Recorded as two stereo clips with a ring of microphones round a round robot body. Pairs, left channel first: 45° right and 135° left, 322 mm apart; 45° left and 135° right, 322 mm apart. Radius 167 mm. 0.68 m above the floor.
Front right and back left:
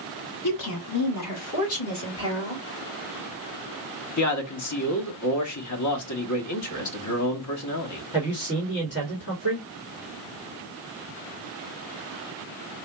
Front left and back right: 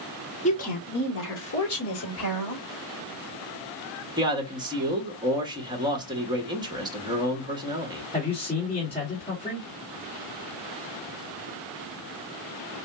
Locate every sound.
0.4 s a woman speaking: 25° right, 1.8 m; by 2.6 s 10° left, 3 m
4.2 s a man speaking: 60° right, 1.4 m
8.1 s a man speaking: 25° right, 2.5 m